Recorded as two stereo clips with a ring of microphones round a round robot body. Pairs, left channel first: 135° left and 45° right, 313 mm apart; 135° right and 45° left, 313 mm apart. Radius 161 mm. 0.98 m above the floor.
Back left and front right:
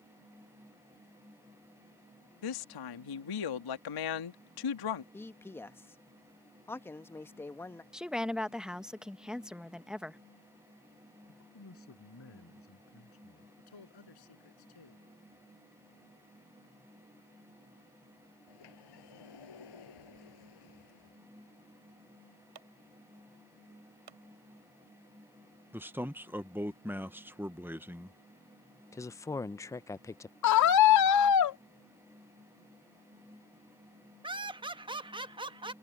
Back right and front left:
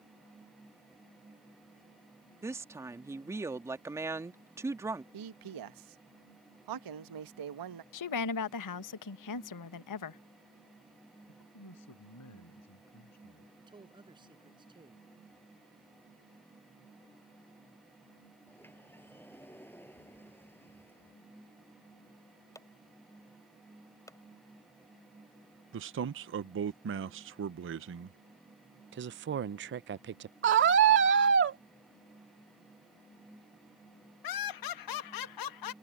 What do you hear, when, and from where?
2.4 s a woman speaking: 125° left
5.1 s a man speaking: 50° left
7.9 s a woman speaking: 135° right
11.3 s a man speaking: 175° right
13.6 s a man speaking: 120° left
18.5 s a sliding door: 140° left
22.6 s chopping: 55° right
25.7 s a man speaking: 35° left
28.9 s a woman speaking: 60° left
30.4 s a scream: 100° left
34.2 s laughter: 120° right